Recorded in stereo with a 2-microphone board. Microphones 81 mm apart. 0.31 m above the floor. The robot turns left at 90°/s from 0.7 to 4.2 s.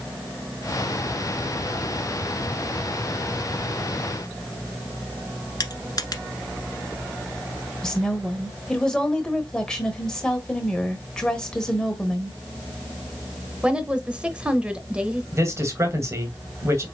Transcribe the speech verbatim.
It was no one. It was only the reflection of himself in a mirror, dressed as a nobleman. When it was the six hundred eighty... This discrepancy, which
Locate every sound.
5.6 s crushing: 50° left (ahead or behind), 1.1 m
7.8 s a woman speaking: 10° left (ahead or behind), 1.1 m
13.6 s a woman speaking: 15° right (ahead or behind), 1.0 m
15.3 s a man speaking: 35° right (ahead or behind), 1.8 m